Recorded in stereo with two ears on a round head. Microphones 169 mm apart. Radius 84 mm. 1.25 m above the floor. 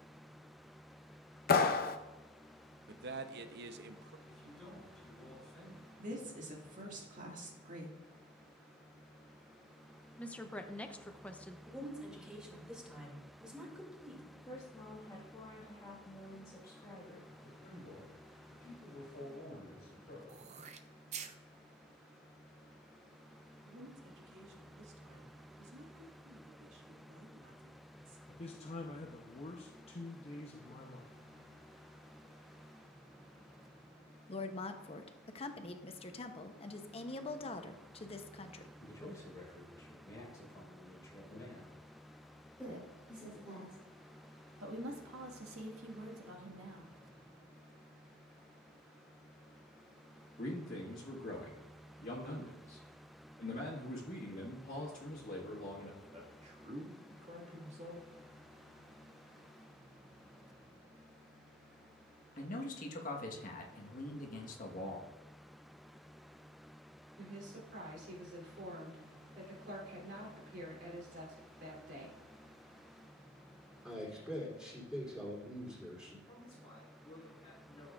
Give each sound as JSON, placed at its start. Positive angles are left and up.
{"t": 1.5, "sound": "a clap", "side_deg": 50, "distance_m": 0.6}
{"t": 2.9, "sound": "a man speaking", "side_deg": -60, "distance_m": 0.7}
{"t": 4.3, "sound": "a man speaking", "side_deg": 5, "distance_m": 4.5}
{"t": 6.0, "sound": "a woman speaking", "side_deg": -40, "distance_m": 2.0}
{"t": 10.2, "sound": "a woman speaking", "side_deg": 5, "distance_m": 0.7}
{"t": 11.7, "sound": "a woman speaking", "side_deg": -5, "distance_m": 2.5}
{"t": 14.3, "sound": "a woman speaking", "side_deg": 20, "distance_m": 1.8}
{"t": 17.3, "sound": "a man speaking", "side_deg": 65, "distance_m": 3.0}
{"t": 20.3, "sound": "throat clearing", "side_deg": -35, "distance_m": 0.5}
{"t": 23.6, "sound": "a woman speaking", "side_deg": -70, "distance_m": 2.0}
{"t": 28.3, "sound": "a man speaking", "side_deg": 35, "distance_m": 0.7}
{"t": 34.3, "sound": "a woman speaking", "side_deg": 30, "distance_m": 0.8}
{"t": 38.8, "sound": "a man speaking", "side_deg": 15, "distance_m": 4.5}
{"t": 42.6, "sound": "a woman speaking", "side_deg": -5, "distance_m": 3.5}
{"t": 44.6, "sound": "a woman speaking", "side_deg": -85, "distance_m": 1.8}
{"t": 50.4, "sound": "a man speaking", "side_deg": 40, "distance_m": 1.6}
{"t": 56.0, "sound": "a man speaking", "side_deg": -35, "distance_m": 1.9}
{"t": 62.4, "sound": "a man speaking", "side_deg": 45, "distance_m": 1.4}
{"t": 67.2, "sound": "a woman speaking", "side_deg": -60, "distance_m": 3.5}
{"t": 73.8, "sound": "a man speaking", "side_deg": -5, "distance_m": 3.5}
{"t": 76.3, "sound": "a man speaking", "side_deg": 30, "distance_m": 2.0}